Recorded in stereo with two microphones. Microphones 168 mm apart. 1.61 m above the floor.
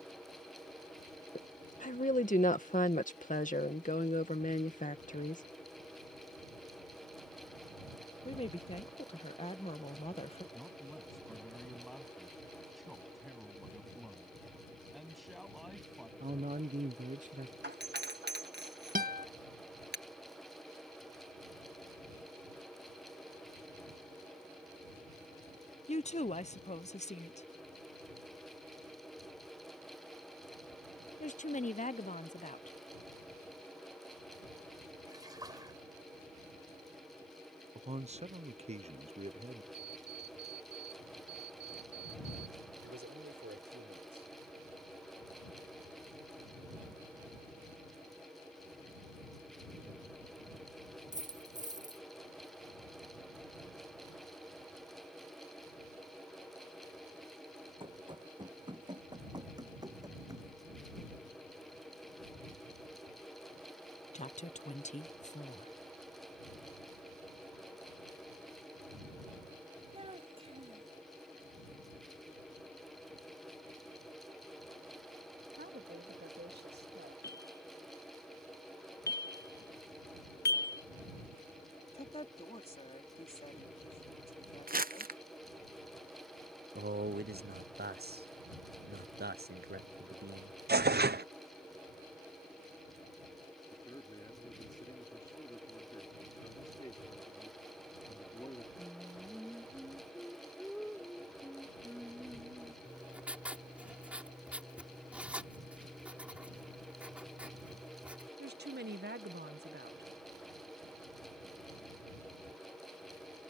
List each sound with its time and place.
1.4 s a woman speaking: 50° left (ahead or behind)
8.2 s a woman speaking: 35° left (ahead or behind)
10.5 s a man speaking: centre (ahead or behind)
16.2 s a man speaking: 45° right (ahead or behind)
17.6 s a doorbell: 80° right
18.9 s a guitar: 55° right (ahead or behind)
25.9 s a woman speaking: 40° left (ahead or behind)
31.2 s a woman speaking: 45° left (ahead or behind)
35.1 s a splash: 25° right (ahead or behind)
37.8 s a man speaking: 40° right (ahead or behind)
39.7 s an alarm clock: 35° right (ahead or behind)
42.8 s a man speaking: 90° right
51.1 s a dropped coin: 45° right (ahead or behind)
57.8 s running footsteps: 30° right (ahead or behind); by 60.5 s 20° right (ahead or behind)
64.1 s a woman speaking: 45° left (ahead or behind)
69.9 s a child speaking: 35° right (ahead or behind)
75.6 s a woman speaking: 80° right
77.2 s a bell: 70° left (ahead or behind)
81.9 s a woman speaking: 35° left (ahead or behind)
84.7 s crumpling: 60° right (ahead or behind)
86.8 s a man speaking: 70° right (ahead or behind)
90.7 s tearing paper: 70° right (ahead or behind)
93.7 s a man speaking: 25° left (ahead or behind)
98.8 s singing: 5° left (ahead or behind)
102.8 s writing: 5° right (ahead or behind)
108.4 s a woman speaking: 75° right (ahead or behind)